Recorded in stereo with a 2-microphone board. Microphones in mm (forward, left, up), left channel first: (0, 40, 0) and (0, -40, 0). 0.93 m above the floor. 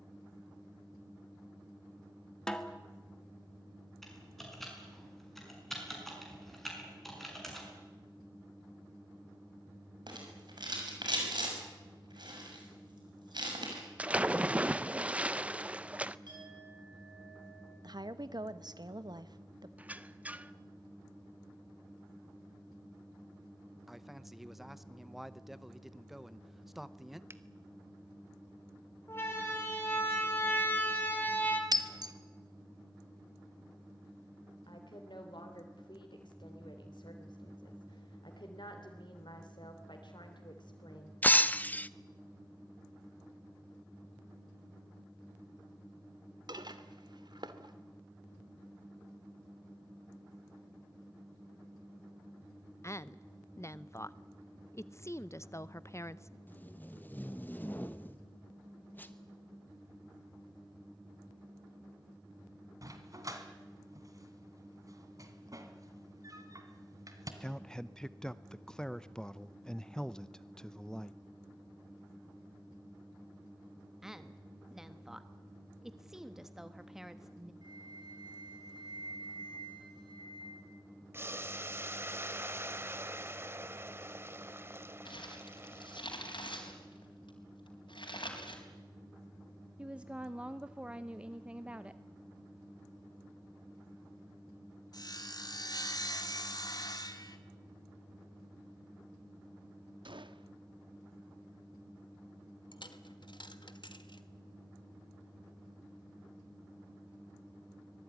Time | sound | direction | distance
2.5 | a snare drum | 10° left (ahead or behind) | 1.8 m
4.0 | typing on a keyboard | 5° left (ahead or behind) | 6 m
10.1 | a rattle | 65° right (ahead or behind) | 6 m
14.0 | a splash | 15° right (ahead or behind) | 0.6 m
16.3 | a clink | 65° right (ahead or behind) | 7.5 m
17.8 | a woman speaking | 55° right (ahead or behind) | 1.2 m
19.8 | a squeak | 20° right (ahead or behind) | 0.7 m
23.9 | a man speaking | centre (ahead or behind) | 0.7 m
27.3 | a finger snap | 30° right (ahead or behind) | 1.0 m
29.1 | a siren | 30° left (ahead or behind) | 4 m
31.7 | breaking glass | 55° right (ahead or behind) | 1.1 m
34.7 | a woman speaking | 70° left (ahead or behind) | 3 m
41.2 | breaking glass | 20° left (ahead or behind) | 0.6 m
46.5 | dishes clattering | 65° right (ahead or behind) | 1.6 m
52.8 | a woman speaking | 35° left (ahead or behind) | 0.6 m
56.5 | tape being pulled | 25° left (ahead or behind) | 1.2 m
62.8 | a dog barking | 45° right (ahead or behind) | 2.5 m
67.4 | a man speaking | 10° left (ahead or behind) | 0.6 m
74.0 | a woman speaking | 5° right (ahead or behind) | 1.1 m
77.6 | a flute | 70° right (ahead or behind) | 6 m
81.1 | boiling | 30° right (ahead or behind) | 0.8 m
85.0 | crumpling | 80° left | 4 m
89.8 | a woman speaking | 15° right (ahead or behind) | 0.7 m
94.9 | sawing | 55° left (ahead or behind) | 1.8 m
100.0 | a gunshot | 85° right | 0.9 m
102.7 | a dropped coin | 70° left (ahead or behind) | 1.4 m